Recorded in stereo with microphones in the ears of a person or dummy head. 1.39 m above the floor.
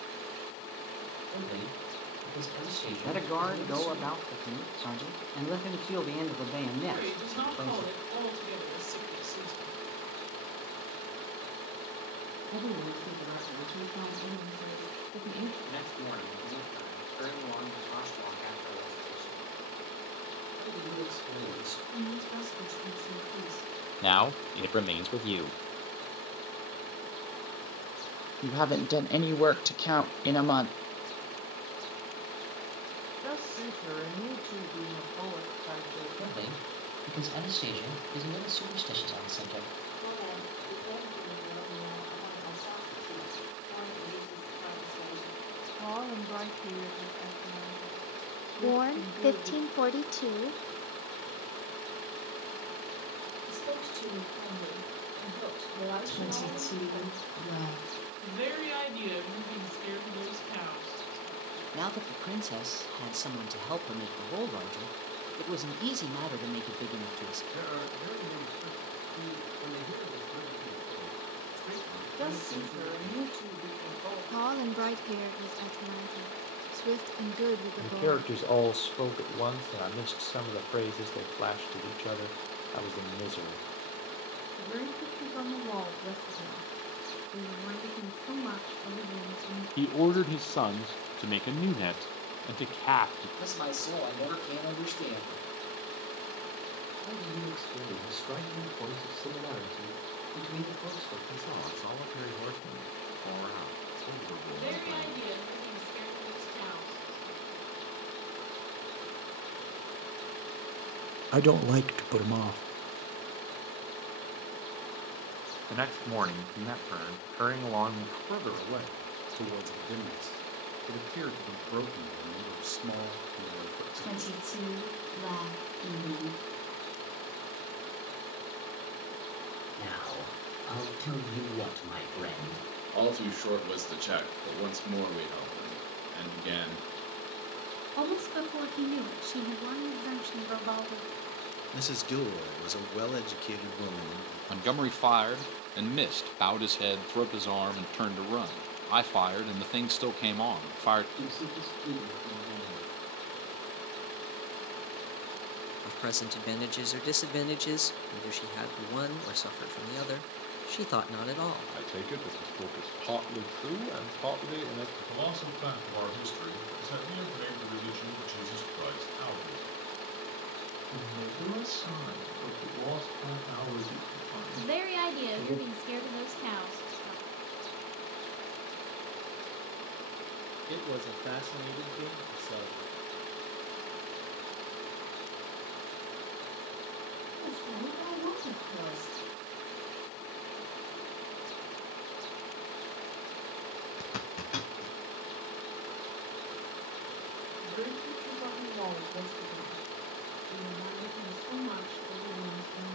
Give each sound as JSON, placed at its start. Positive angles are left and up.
{"t": 1.3, "sound": "a man speaking", "side_deg": -75, "distance_m": 5.5}
{"t": 3.0, "sound": "a man speaking", "side_deg": 5, "distance_m": 1.7}
{"t": 6.8, "sound": "a woman speaking", "side_deg": -70, "distance_m": 5.0}
{"t": 12.5, "sound": "a woman speaking", "side_deg": -65, "distance_m": 3.0}
{"t": 15.7, "sound": "a man speaking", "side_deg": 70, "distance_m": 4.5}
{"t": 20.6, "sound": "a man speaking", "side_deg": -80, "distance_m": 6.5}
{"t": 21.9, "sound": "a woman speaking", "side_deg": -80, "distance_m": 6.5}
{"t": 24.0, "sound": "a man speaking", "side_deg": 30, "distance_m": 0.6}
{"t": 28.4, "sound": "a woman speaking", "side_deg": 25, "distance_m": 0.8}
{"t": 33.2, "sound": "a woman speaking", "side_deg": -10, "distance_m": 2.0}
{"t": 36.2, "sound": "a man speaking", "side_deg": -30, "distance_m": 2.5}
{"t": 40.0, "sound": "a woman speaking", "side_deg": 45, "distance_m": 4.5}
{"t": 45.8, "sound": "a woman speaking", "side_deg": -5, "distance_m": 1.6}
{"t": 48.6, "sound": "a woman speaking", "side_deg": 70, "distance_m": 0.6}
{"t": 53.5, "sound": "a woman speaking", "side_deg": -55, "distance_m": 4.0}
{"t": 56.0, "sound": "a woman speaking", "side_deg": 80, "distance_m": 3.0}
{"t": 58.2, "sound": "a woman speaking", "side_deg": -80, "distance_m": 4.0}
{"t": 61.7, "sound": "a man speaking", "side_deg": -20, "distance_m": 1.1}
{"t": 67.5, "sound": "a man speaking", "side_deg": -70, "distance_m": 5.0}
{"t": 72.2, "sound": "a woman speaking", "side_deg": -30, "distance_m": 2.5}
{"t": 74.3, "sound": "a woman speaking", "side_deg": -80, "distance_m": 0.7}
{"t": 77.8, "sound": "a man speaking", "side_deg": 35, "distance_m": 1.1}
{"t": 84.6, "sound": "a woman speaking", "side_deg": 5, "distance_m": 1.6}
{"t": 89.8, "sound": "a man speaking", "side_deg": 30, "distance_m": 0.5}
{"t": 93.4, "sound": "a man speaking", "side_deg": 85, "distance_m": 3.0}
{"t": 97.0, "sound": "a man speaking", "side_deg": -5, "distance_m": 2.5}
{"t": 101.3, "sound": "a man speaking", "side_deg": 60, "distance_m": 1.7}
{"t": 104.5, "sound": "a woman speaking", "side_deg": -85, "distance_m": 6.5}
{"t": 111.3, "sound": "a man speaking", "side_deg": -80, "distance_m": 0.5}
{"t": 115.7, "sound": "a man speaking", "side_deg": -15, "distance_m": 1.1}
{"t": 118.3, "sound": "a man speaking", "side_deg": -75, "distance_m": 1.5}
{"t": 123.9, "sound": "a woman speaking", "side_deg": 0, "distance_m": 2.5}
{"t": 129.8, "sound": "a man speaking", "side_deg": 20, "distance_m": 2.5}
{"t": 132.9, "sound": "a man speaking", "side_deg": -70, "distance_m": 2.5}
{"t": 138.0, "sound": "a woman speaking", "side_deg": -65, "distance_m": 1.7}
{"t": 141.7, "sound": "a man speaking", "side_deg": 60, "distance_m": 0.9}
{"t": 144.5, "sound": "a man speaking", "side_deg": -35, "distance_m": 0.6}
{"t": 151.2, "sound": "a man speaking", "side_deg": -40, "distance_m": 2.5}
{"t": 155.8, "sound": "a man speaking", "side_deg": 65, "distance_m": 0.7}
{"t": 161.7, "sound": "a man speaking", "side_deg": -5, "distance_m": 1.1}
{"t": 165.0, "sound": "a man speaking", "side_deg": -75, "distance_m": 6.5}
{"t": 170.9, "sound": "a man speaking", "side_deg": -75, "distance_m": 5.5}
{"t": 174.6, "sound": "a woman speaking", "side_deg": -50, "distance_m": 1.1}
{"t": 180.7, "sound": "a man speaking", "side_deg": -60, "distance_m": 0.8}
{"t": 187.4, "sound": "a woman speaking", "side_deg": -75, "distance_m": 4.0}
{"t": 194.0, "sound": "a zipper", "side_deg": 45, "distance_m": 0.8}
{"t": 197.6, "sound": "a woman speaking", "side_deg": -40, "distance_m": 4.5}